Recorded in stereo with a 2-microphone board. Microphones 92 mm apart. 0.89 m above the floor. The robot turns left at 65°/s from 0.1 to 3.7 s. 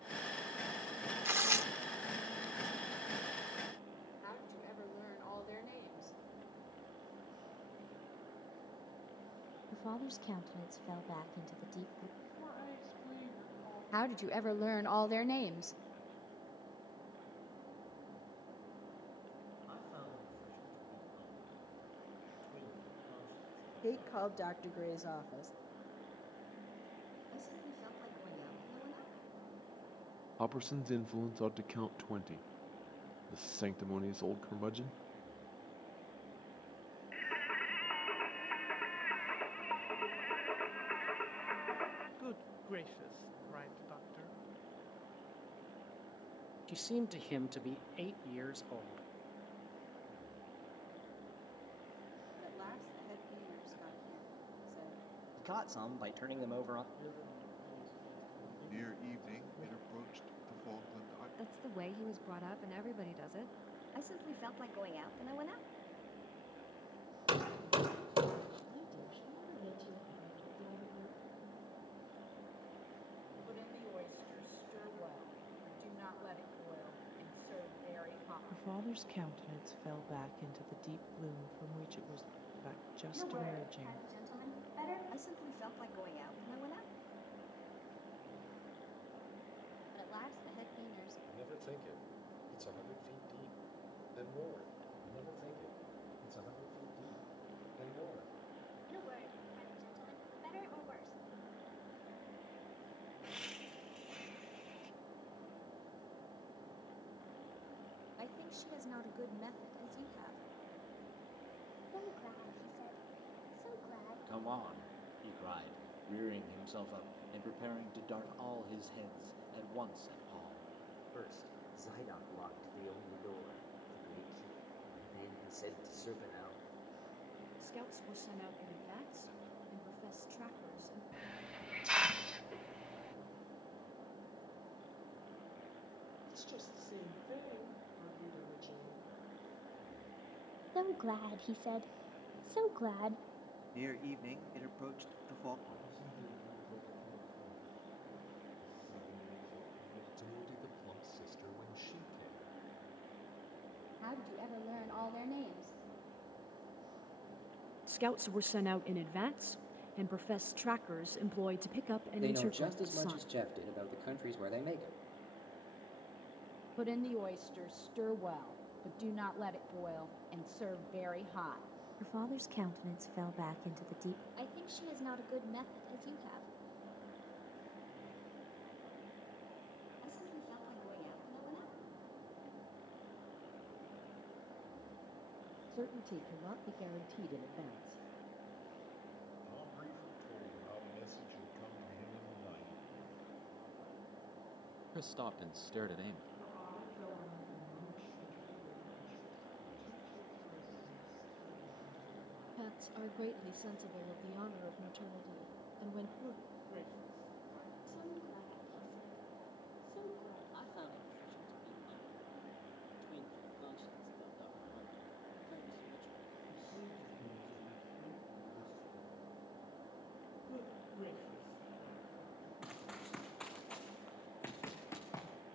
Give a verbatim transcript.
How did you ever learn all their names? Her father's countenance fell back into the deep blue. How did you ever learn all their names? Kate called Doctor Gray's office. I suddenly felt like going up and going up. Hopperson's influence ought to count twenty. The sanctimonious old curmudgeon. Good gracious, cried the doctor. She seemed to him to be eight years old. At last the head beaters got him, said. He caught some by turning them over on... Near evening, it approached the Falkland Islands. That's the way he was brought up, and everybody does it. I simply felt like going out, and I went out. Put in the oysters, stir well, but do not let it boil, and serve very hot. Her father's countenance fell back into the deep gloom from which it was but just Your emerging. Word, gentlemen, better? I simply felt like going out, and I went out. At last, the head beaners. Never think it. It's a hundred feet deep. Then more. Never think it. It's a hundred feet deep. Then more. In a word, private gentlemen, better or worse? I think she has not a good method, as you have. So glad, he said. So glad. Come on, he cried, rearing himself up and preparing to dart all his heads at once at Paul. First, Zydok locked the only door, the great key. Then he said to Serponel, Scouts were sent out in advance and professed trackers and... It's just the same thing, argued Imogen. So glad, he said. So glad. Near evening, it approached the Falklands. To Moody the plump sister when she came. How did you ever learn all their names? Scouts were sent out in advance and professed trackers employed to pick up and interpret. They know just as much as Jeff did about the countries where they make it. Put in the oysters, stir well, but do not let it boil, and serve very hot. Her father's countenance fell back into the deep. I think she has not a good method, as you have. I simply felt like going out, and I went out. Certainty cannot be guaranteed in advance. Tom briefly told her how a message had come to him in the night. Chris stopped and stared at Amy. Pets are greatly sensible of the honor of maternity, and when good gracious. So glad, he said. So glad. I found it refreshing to be alone. Between conscience about Doctor Hunter and Curtis Mitchell. He seemed to him to be greatly wistful. Good gracious.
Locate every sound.
1.2 s tearing paper: 25° right (ahead or behind), 0.5 m; by 2.5 s 15° right (ahead or behind), 0.5 m
4.2 s a woman speaking: 35° left (ahead or behind), 2.5 m
9.7 s a woman speaking: 45° left (ahead or behind), 0.9 m
12.2 s a woman speaking: 50° left (ahead or behind), 6.5 m
13.9 s a woman speaking: 35° left (ahead or behind), 0.6 m
19.7 s a man speaking: 30° right (ahead or behind), 4.5 m
23.8 s a woman speaking: 30° left (ahead or behind), 0.8 m
27.3 s a woman speaking: 40° right (ahead or behind), 8.5 m
30.4 s a man speaking: 10° right (ahead or behind), 0.5 m
37.1 s singing: 10° left (ahead or behind), 1.1 m
42.2 s a man speaking: 15° left (ahead or behind), 0.6 m
46.7 s a man speaking: 5° right (ahead or behind), 0.8 m
52.4 s a woman speaking: 40° right (ahead or behind), 1.8 m
55.4 s a man speaking: 45° right (ahead or behind), 1.1 m
56.9 s a man speaking: 65° left (ahead or behind), 9 m
58.7 s a man speaking: 5° left (ahead or behind), 1.2 m
61.4 s a woman speaking: 10° right (ahead or behind), 0.5 m
63.9 s a woman speaking: 20° right (ahead or behind), 1.2 m
67.3 s hammering: 70° right (ahead or behind), 3.5 m
68.7 s a woman speaking: 75° right (ahead or behind), 7 m
73.5 s a woman speaking: 20° right (ahead or behind), 4 m
78.5 s a woman speaking: 10° right (ahead or behind), 0.7 m
83.1 s a woman speaking: 35° right (ahead or behind), 7.5 m
85.1 s a woman speaking: 30° left (ahead or behind), 1.9 m
89.9 s a woman speaking: 45° left (ahead or behind), 1.2 m
91.3 s a man speaking: 5° left (ahead or behind), 3 m
95.0 s a man speaking: 25° left (ahead or behind), 4 m
98.9 s a woman speaking: 5° right (ahead or behind), 3.5 m
103.2 s laughter: 10° right (ahead or behind), 0.7 m
108.2 s a woman speaking: 40° right (ahead or behind), 1.0 m
111.9 s a woman speaking: 35° left (ahead or behind), 1.8 m
114.3 s a man speaking: 60° right (ahead or behind), 1.6 m
121.1 s a man speaking: 40° left (ahead or behind), 3 m
127.6 s a woman speaking: 30° right (ahead or behind), 1.6 m
131.1 s a hiss: 10° right (ahead or behind), 1.0 m
136.3 s a woman speaking: 50° right (ahead or behind), 3.5 m
140.8 s a woman speaking: 60° right (ahead or behind), 0.7 m
143.7 s a man speaking: 25° right (ahead or behind), 1.3 m
145.7 s a man speaking: 80° left, 7.5 m
150.2 s a man speaking: 55° left (ahead or behind), 3 m
154.0 s a woman speaking: 60° right (ahead or behind), 1.5 m
157.9 s a woman speaking: 20° right (ahead or behind), 0.6 m
162.2 s a man speaking: 80° right, 1.4 m
166.8 s a woman speaking: 10° right (ahead or behind), 0.6 m
172.0 s a woman speaking: 30° right (ahead or behind), 0.7 m
174.4 s a woman speaking: 55° right (ahead or behind), 1.4 m
180.0 s a woman speaking: 80° left, 9.5 m
185.7 s a man speaking: 55° right (ahead or behind), 0.9 m
189.4 s a man speaking: 25° left (ahead or behind), 3.5 m
194.9 s a man speaking: 55° right (ahead or behind), 0.6 m
196.4 s a woman speaking: 10° right (ahead or behind), 7.5 m
202.6 s a woman speaking: 65° right (ahead or behind), 0.9 m
206.2 s a man speaking: 55° right (ahead or behind), 1.9 m
207.9 s a woman speaking: 75° left (ahead or behind), 3.5 m
210.5 s a man speaking: 70° left (ahead or behind), 1.9 m
216.5 s a man speaking: 60° left (ahead or behind), 9 m
220.5 s a man speaking: 80° left, 9 m
222.6 s running footsteps: 10° right (ahead or behind), 4 m; by 225.3 s 35° left (ahead or behind), 5 m